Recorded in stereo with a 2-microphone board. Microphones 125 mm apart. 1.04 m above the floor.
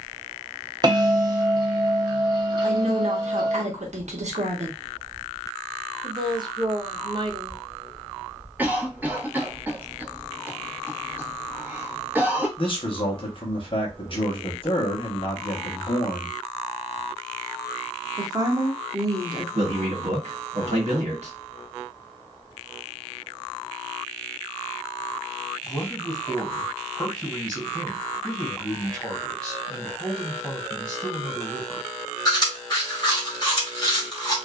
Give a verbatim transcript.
I know not how adequately to describe him. The bulls roar mightily. This resulted from the fact that George the Third had not yet been born. The farmer read a... Will he read a book or play billiards? Glutted with horror, Hercules at length quitted gloomy Tartarus and beheld in front of him still another river.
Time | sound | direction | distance
0.8 | a bell | 35° right (ahead or behind) | 0.7 m
2.6 | a woman speaking | 65° right (ahead or behind) | 1.0 m
6.0 | a woman speaking | 35° right (ahead or behind) | 0.5 m
8.6 | a cough | 15° right (ahead or behind) | 1.1 m
12.6 | a man speaking | 45° left (ahead or behind) | 0.9 m
18.2 | a woman speaking | 30° right (ahead or behind) | 0.8 m
19.5 | a man speaking | 60° right (ahead or behind) | 1.5 m
25.6 | a man speaking | 10° left (ahead or behind) | 1.8 m
32.2 | chewing | 30° left (ahead or behind) | 1.3 m